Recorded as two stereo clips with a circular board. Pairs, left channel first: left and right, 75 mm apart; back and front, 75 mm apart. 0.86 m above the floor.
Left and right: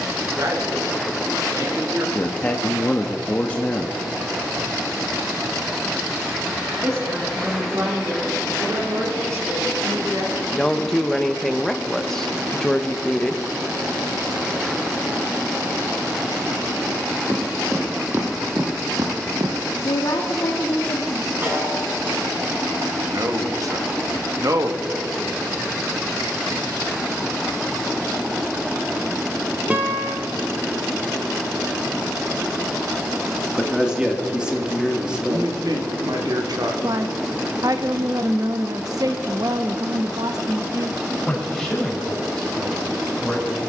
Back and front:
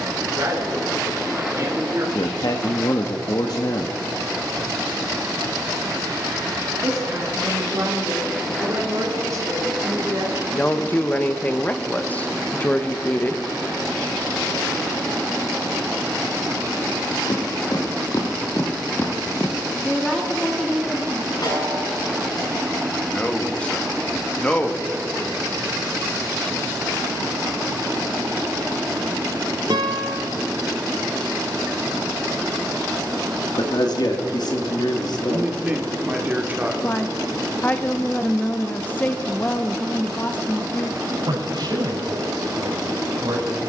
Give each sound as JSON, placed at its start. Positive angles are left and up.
{"t": 0.4, "sound": "a man speaking", "azimuth_deg": -50, "distance_m": 3.5}
{"t": 2.1, "sound": "a man speaking", "azimuth_deg": 160, "distance_m": 1.0}
{"t": 6.8, "sound": "a woman speaking", "azimuth_deg": -45, "distance_m": 2.5}
{"t": 10.5, "sound": "a woman speaking", "azimuth_deg": 160, "distance_m": 0.6}
{"t": 17.3, "sound": "footsteps", "azimuth_deg": -150, "distance_m": 2.5}
{"t": 19.8, "sound": "a woman speaking", "azimuth_deg": 95, "distance_m": 2.0}
{"t": 21.4, "sound": "a snare drum", "azimuth_deg": -150, "distance_m": 5.5}
{"t": 23.1, "sound": "a man speaking", "azimuth_deg": -110, "distance_m": 1.4}
{"t": 29.7, "sound": "a guitar", "azimuth_deg": -20, "distance_m": 1.7}
{"t": 33.6, "sound": "a man speaking", "azimuth_deg": -170, "distance_m": 1.8}
{"t": 35.3, "sound": "a man speaking", "azimuth_deg": -70, "distance_m": 1.9}
{"t": 36.8, "sound": "a woman speaking", "azimuth_deg": -115, "distance_m": 1.0}
{"t": 41.3, "sound": "a man speaking", "azimuth_deg": 5, "distance_m": 6.0}